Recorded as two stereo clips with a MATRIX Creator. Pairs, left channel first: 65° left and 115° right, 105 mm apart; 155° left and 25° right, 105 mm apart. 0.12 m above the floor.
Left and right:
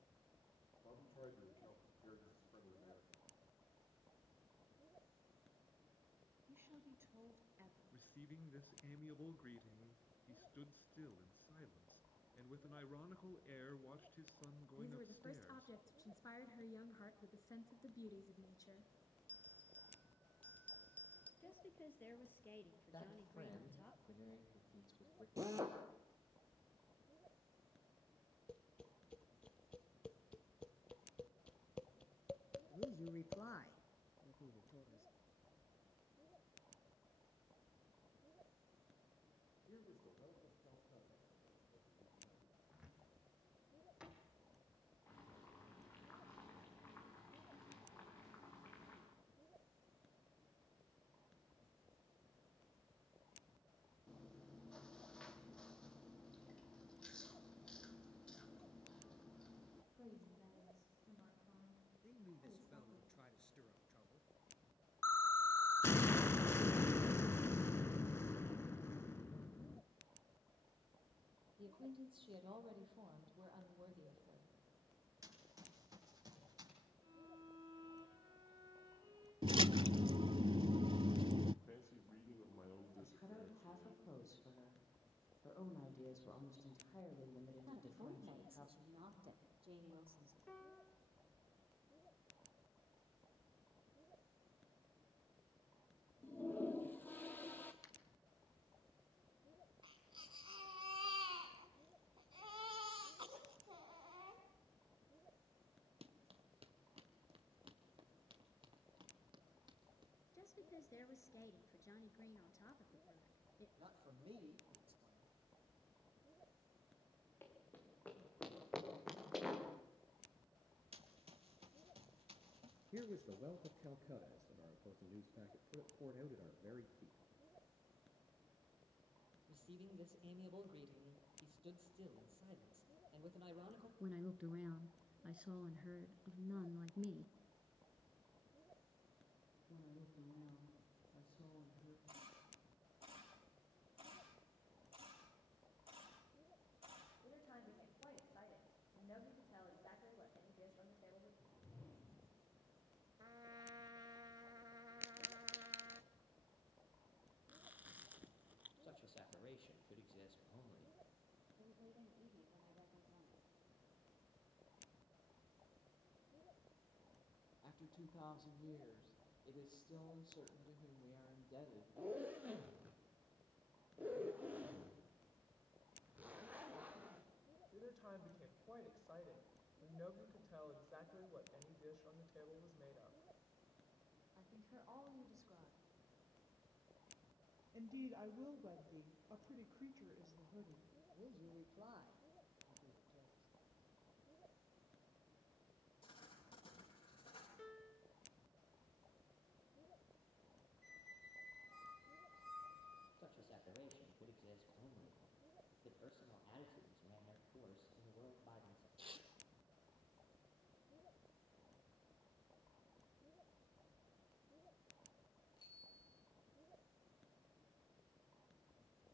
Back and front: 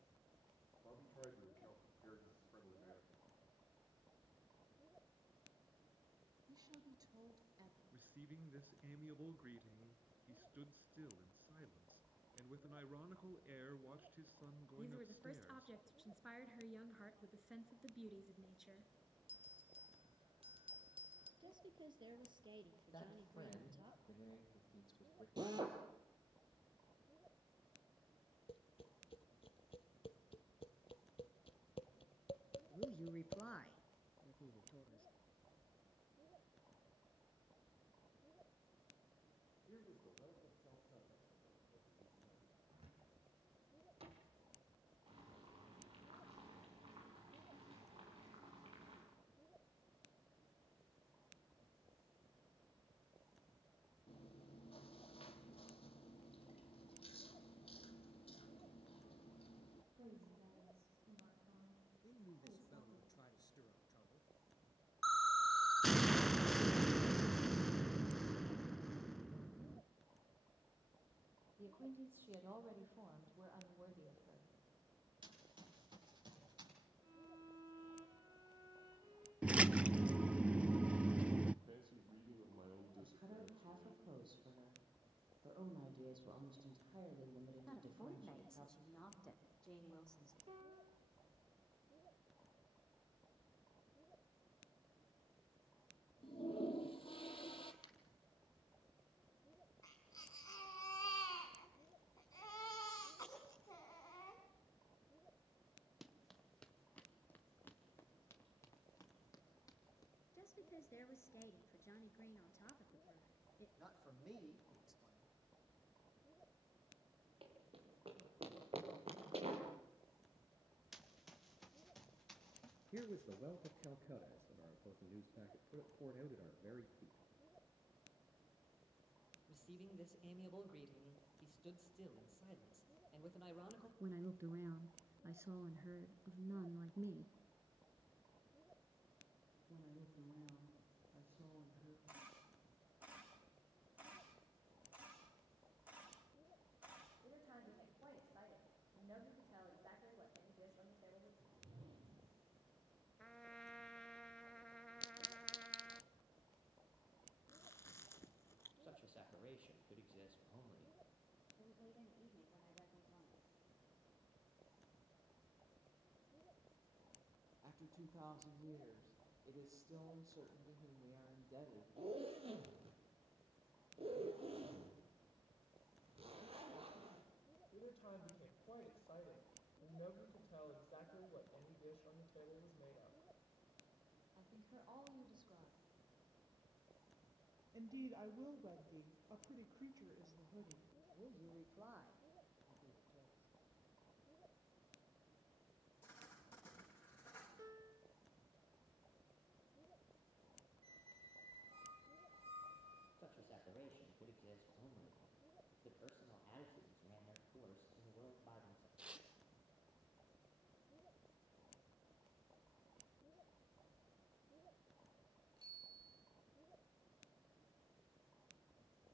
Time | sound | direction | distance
0.8 | a man speaking | 85° left | 8 m
6.5 | a woman speaking | 55° right | 2.5 m
7.9 | a man speaking | 25° left | 1.1 m
14.8 | a woman speaking | 60° left | 1.7 m
19.3 | a bell | 5° right | 1.0 m
21.4 | a woman speaking | straight ahead | 2 m
22.9 | a man speaking | 115° left | 4.5 m
25.4 | a drill | 60° right | 3.5 m
28.5 | tapping | 145° left | 1.1 m
32.7 | a man speaking | 90° left | 1.2 m
39.7 | a man speaking | 85° left | 6.5 m
42.7 | a cupboard door | 30° right | 3.5 m
45.1 | boiling | 5° left | 8.5 m
54.1 | chewing | 150° left | 1.4 m
59.9 | a woman speaking | 20° right | 6.5 m
62.0 | a man speaking | 145° left | 1.6 m
65.0 | an explosion | 75° left | 0.6 m
71.6 | a woman speaking | 90° right | 4.5 m
75.2 | running footsteps | 55° right | 10 m
77.0 | a violin | 65° right | 7 m
79.4 | a splash | 100° right | 0.5 m
81.7 | a man speaking | 5° left | 6 m
83.0 | a woman speaking | 10° left | 6 m
87.7 | a woman speaking | 120° right | 5 m
90.5 | a piano | 10° right | 3 m
96.2 | a toilet flushing | 140° left | 1.9 m
97.8 | a finger snap | 120° left | 2.5 m
99.8 | a baby crying | 145° right | 5.5 m
106.0 | running footsteps | 110° right | 1.9 m
110.3 | a woman speaking | 110° left | 2 m
113.8 | a man speaking | 110° right | 6 m
117.4 | running footsteps | straight ahead | 6 m
120.9 | running footsteps | 110° right | 3.5 m
122.9 | a man speaking | 75° right | 1.8 m
129.5 | a man speaking | 110° right | 4 m
134.0 | a woman speaking | 45° right | 1.2 m
139.7 | a woman speaking | 45° left | 5.5 m
142.1 | a camera shutter | 95° right | 8.5 m
147.2 | a woman speaking | 25° left | 8 m
151.4 | a whoosh | 5° left | 1.9 m
153.2 | a trumpet | 120° right | 1.0 m
155.0 | a pop | 175° right | 0.6 m
157.5 | chewing | 170° right | 1.0 m
158.8 | a man speaking | 55° left | 3.5 m
161.6 | a woman speaking | 125° right | 4 m
167.6 | a woman speaking | 30° left | 3.5 m
172.0 | a zipper | 40° right | 4 m
177.7 | a woman speaking | 165° left | 3.5 m
184.3 | a woman speaking | 55° right | 5 m
187.7 | a woman speaking | 65° right | 3 m
191.1 | a man speaking | 90° right | 3.5 m
196.0 | writing | 90° left | 9.5 m
197.6 | a piano | 35° right | 0.9 m
200.8 | a squeak | 20° right | 2.5 m
203.2 | a man speaking | 90° left | 4 m
209.0 | tearing paper | 100° right | 2.5 m
215.6 | a bicycle bell | 25° left | 7 m